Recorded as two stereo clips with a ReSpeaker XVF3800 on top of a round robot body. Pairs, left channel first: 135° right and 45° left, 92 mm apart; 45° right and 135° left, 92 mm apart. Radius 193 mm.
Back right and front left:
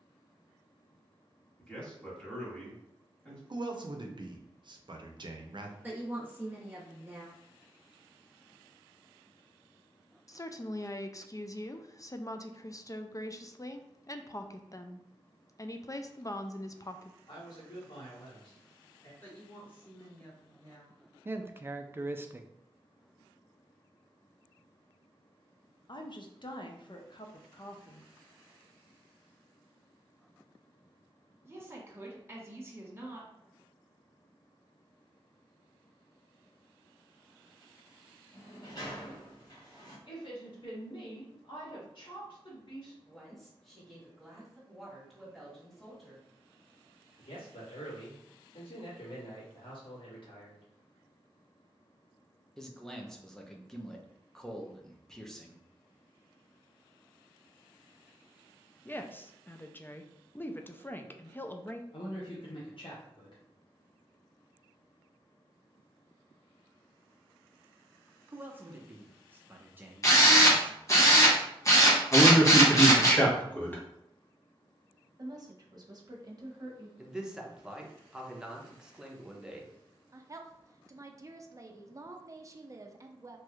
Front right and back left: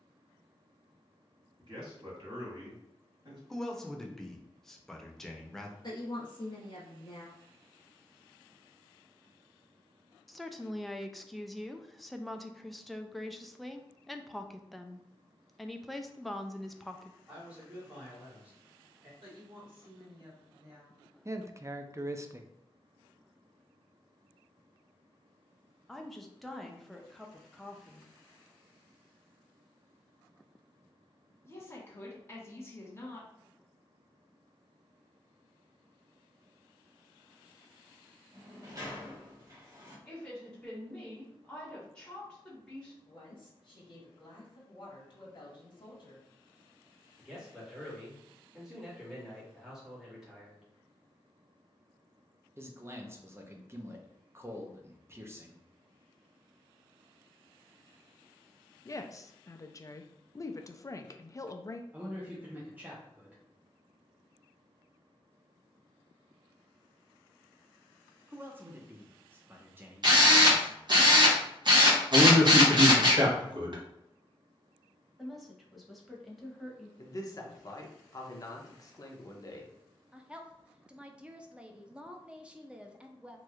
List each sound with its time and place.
1.6 s a man speaking: 150° left, 1.8 m
3.5 s a man speaking: 40° left, 0.7 m
5.8 s a woman speaking: 20° right, 1.3 m
10.3 s a woman speaking: 135° right, 0.5 m
17.3 s a man speaking: 150° right, 1.9 m
19.2 s a woman speaking: 160° left, 1.6 m
21.2 s a man speaking: 100° left, 0.5 m
25.9 s a woman speaking: 135° right, 0.7 m
31.4 s a woman speaking: straight ahead, 1.3 m
38.3 s a sliding door: 175° right, 1.2 m
40.1 s a woman speaking: 125° right, 2.0 m
43.0 s a woman speaking: 45° right, 1.6 m
47.2 s a man speaking: 140° right, 1.7 m
52.6 s a man speaking: 145° left, 0.8 m
58.9 s a woman speaking: 75° right, 0.5 m
61.9 s a man speaking: 155° right, 0.8 m
68.3 s a man speaking: 90° left, 0.8 m
70.0 s a drill: 170° left, 1.1 m
72.1 s a man speaking: 155° left, 1.1 m
75.2 s a woman speaking: 45° left, 1.0 m
77.0 s a man speaking: 35° right, 0.9 m
80.1 s a woman speaking: 65° left, 0.6 m